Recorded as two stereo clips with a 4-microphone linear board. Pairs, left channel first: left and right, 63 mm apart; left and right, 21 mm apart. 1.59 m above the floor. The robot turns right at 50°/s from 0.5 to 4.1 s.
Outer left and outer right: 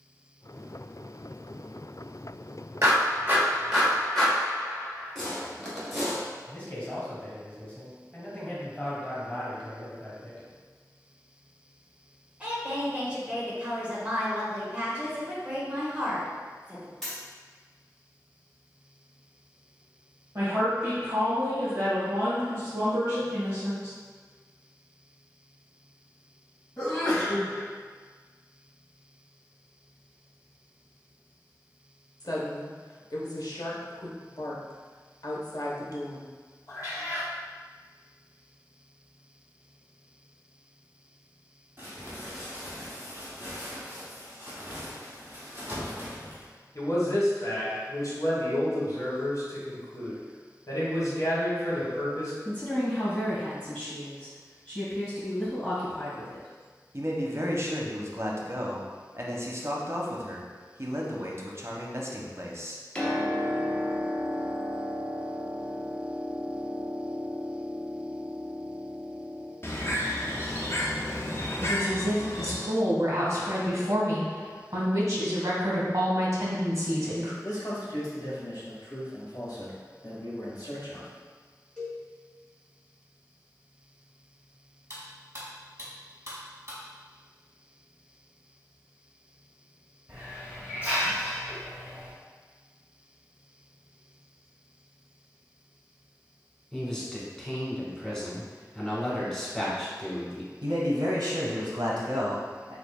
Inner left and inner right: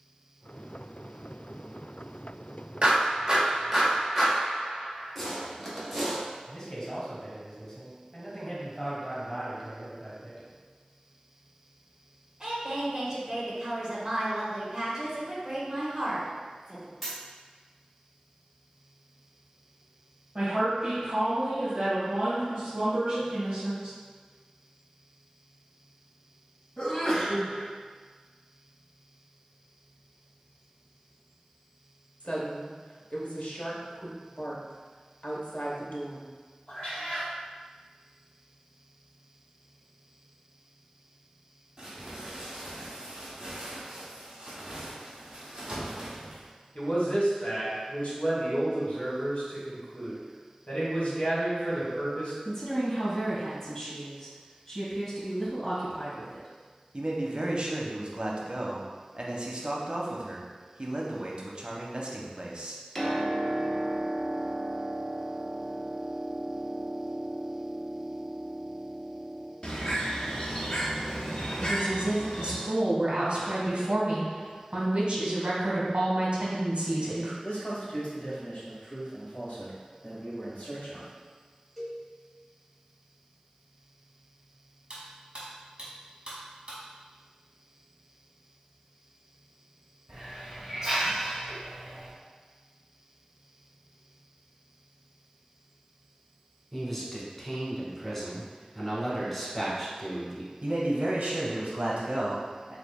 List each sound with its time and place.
2.8 s a clap: 55° right (ahead or behind), 1.3 m; by 4.4 s 5° left (ahead or behind), 1.3 m
5.2 s footsteps: 10° left (ahead or behind), 1.9 m; by 6.4 s 5° right (ahead or behind), 1.6 m
6.5 s a man speaking: 25° left (ahead or behind), 1.1 m
12.4 s a woman speaking: 20° right (ahead or behind), 1.4 m
17.0 s a dropped coin: 5° left (ahead or behind), 1.6 m
20.4 s a woman speaking: 45° right (ahead or behind), 1.4 m
26.8 s a sneeze: 35° left (ahead or behind), 1.9 m
32.2 s a woman speaking: 70° left (ahead or behind), 0.9 m
36.7 s a cat meowing: 50° left (ahead or behind), 1.9 m
41.8 s crumpling: 35° right (ahead or behind), 1.6 m
46.8 s a man speaking: 60° left (ahead or behind), 1.4 m
52.5 s a woman speaking: 30° left (ahead or behind), 1.6 m
56.9 s a man speaking: 40° right (ahead or behind), 0.6 m
63.0 s a piano: 15° left (ahead or behind), 0.7 m
69.6 s a bird: 40° left (ahead or behind), 0.7 m
71.6 s a woman speaking: 45° right (ahead or behind), 1.5 m
77.4 s a man speaking: 75° left (ahead or behind), 1.6 m
81.8 s a cowbell: 15° left (ahead or behind), 1.3 m
84.9 s cutlery clinking: 45° right (ahead or behind), 1.2 m
90.1 s a hiss: 20° right (ahead or behind), 1.5 m
96.7 s a man speaking: 15° left (ahead or behind), 1.3 m
100.6 s a man speaking: 70° right (ahead or behind), 0.7 m